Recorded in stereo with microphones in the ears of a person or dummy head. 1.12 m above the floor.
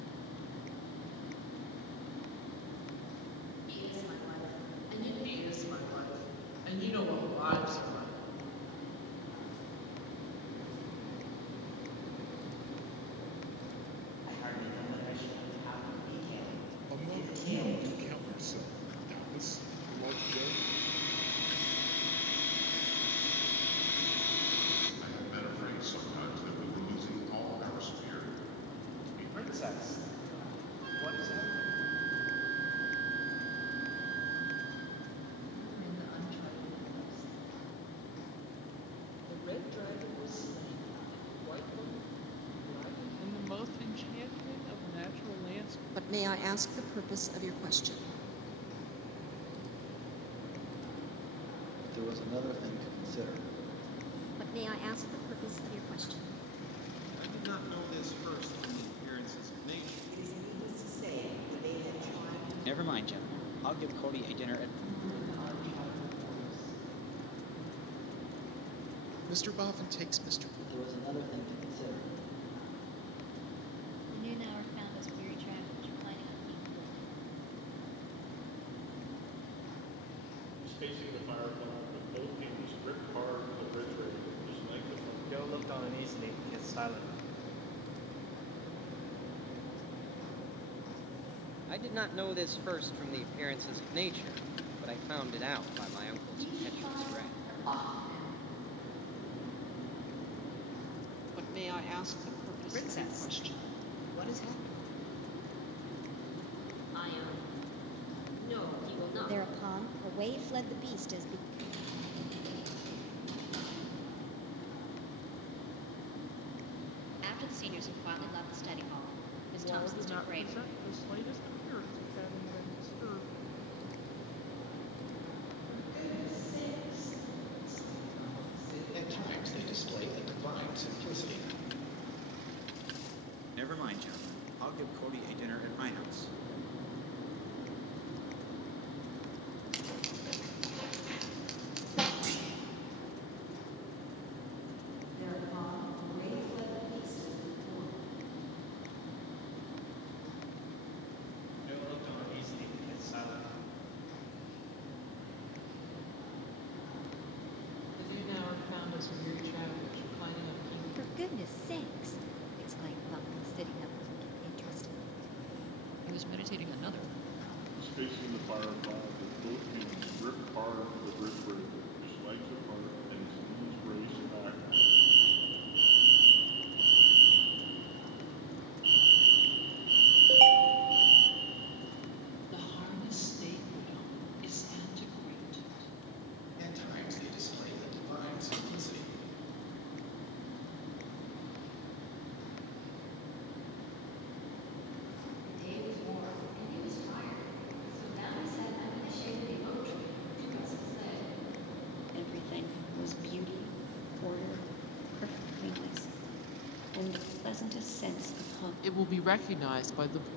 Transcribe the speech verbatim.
I'm not keen on to count myself, Dallas. Would you like to go? I have been afraid sometimes that we were losing all our spirit. Princess, what is happening? In the uncharted forest. The red dragon was slain. The white one, riding in the most enchanting of natural landscapes. But may I ask the purpose of your question? But there was another thing to consider. But may I ask the purpose of your question? I did not know this first from the appearances of nature. It is needless to say that they had tried to... Never mind, gentlemen. I'll give Cody a dinner at... Mister Boffin takes Mister But there was another thing to consider. The noon hour found us weary travelers reclining on deep wood. He's facing the fire tunnel with both hands gripped hard to the bridge rail, his knife in front of him. Joe looked on uneasily, yet silently. I did not know this first from the appearances of nature, but I found it out by my uncle's impetuous wrath. But may I ask the purpose Princess, of your question? What has happened? I am. No, he will not. Thereupon, away fled the beast as be After the seniors had finally left the study hall, Miss Thompson stood gravely. The slightest appearance of having been disturbed. At times they display a divine simplicity. Never mind, gentlemen. I'll give Cody a dinner at my house. For goodness sakes, exclaimed Bumpy, sitting up and looking interested. He was meditating another. He's facing the fire tunnel with both hands gripped hard to the bridge rail, his legs apart and his knees braced back. The harness they put on is antiquated. At times they display a divine simplicity. Everything was beauty, order, perfect cleanness, and the pleasantest sense of home. It will be recognized by the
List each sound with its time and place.
3.7 s a woman speaking: 80° left, 4.5 m
5.2 s a woman speaking: 85° left, 6 m
7.5 s knocking: 70° right (ahead or behind), 1.2 m
14.3 s a man speaking: 25° left (ahead or behind), 7.5 m
16.9 s a man speaking: 50° right (ahead or behind), 1.3 m
20.0 s a blender: 15° left (ahead or behind), 0.9 m
25.0 s a man speaking: 55° left (ahead or behind), 6.5 m
29.3 s a man speaking: 5° left (ahead or behind), 6 m
30.8 s a flute: 70° right (ahead or behind), 4 m
35.6 s a woman speaking: 50° left (ahead or behind), 6 m
39.3 s a woman speaking: 25° left (ahead or behind), 3.5 m
43.2 s a woman speaking: centre (ahead or behind), 0.9 m
46.0 s a woman speaking: 15° right (ahead or behind), 1.1 m
51.8 s a man speaking: 20° right (ahead or behind), 2.5 m
54.4 s a woman speaking: 10° right (ahead or behind), 0.7 m
57.2 s a man speaking: 65° left (ahead or behind), 1.8 m
60.1 s a woman speaking: 55° right (ahead or behind), 5 m
62.6 s a man speaking: 40° left (ahead or behind), 0.6 m
64.8 s a woman speaking: 20° right (ahead or behind), 9.5 m
69.3 s a man speaking: 55° right (ahead or behind), 1.0 m
70.6 s a man speaking: 25° left (ahead or behind), 3 m
74.1 s a woman speaking: 40° right (ahead or behind), 1.7 m
80.6 s a man speaking: 40° right (ahead or behind), 4.5 m
85.3 s a man speaking: 15° right (ahead or behind), 1.7 m
91.7 s a man speaking: 10° right (ahead or behind), 0.6 m
96.4 s a woman speaking: 20° right (ahead or behind), 7.5 m
101.4 s a woman speaking: centre (ahead or behind), 1.9 m
102.7 s a man speaking: 50° left (ahead or behind), 1.9 m
106.9 s a man speaking: 65° left (ahead or behind), 3.5 m
109.2 s a woman speaking: 30° right (ahead or behind), 1.2 m
111.5 s typing on a keyboard: 35° right (ahead or behind), 3.5 m
117.2 s a woman speaking: 45° right (ahead or behind), 2.5 m
119.5 s a woman speaking: 65° left (ahead or behind), 0.6 m
125.7 s a woman speaking: 70° left (ahead or behind), 6.5 m
128.9 s a man speaking: 30° left (ahead or behind), 4 m
133.6 s a man speaking: 70° right (ahead or behind), 1.4 m
139.7 s scissors: 5° right (ahead or behind), 2.5 m
142.2 s a clunk: 65° right (ahead or behind), 2 m
145.1 s a woman speaking: 20° left (ahead or behind), 9 m
151.7 s a man speaking: 50° left (ahead or behind), 7.5 m
158.0 s a woman speaking: 20° left (ahead or behind), 4.5 m
161.0 s a woman speaking: centre (ahead or behind), 0.6 m
166.1 s a man speaking: 60° right (ahead or behind), 0.5 m
167.8 s a man speaking: 25° right (ahead or behind), 3 m
174.7 s a fire alarm: 20° right (ahead or behind), 1.2 m
180.3 s a ringtone: 50° right (ahead or behind), 0.7 m
182.5 s a woman speaking: 40° left (ahead or behind), 3 m
186.6 s a man speaking: 75° left (ahead or behind), 6.5 m
188.5 s a snare drum: 40° right (ahead or behind), 1.7 m
195.4 s a woman speaking: 45° left (ahead or behind), 9 m
202.1 s a woman speaking: 40° left (ahead or behind), 2 m
208.8 s a woman speaking: 80° left, 0.6 m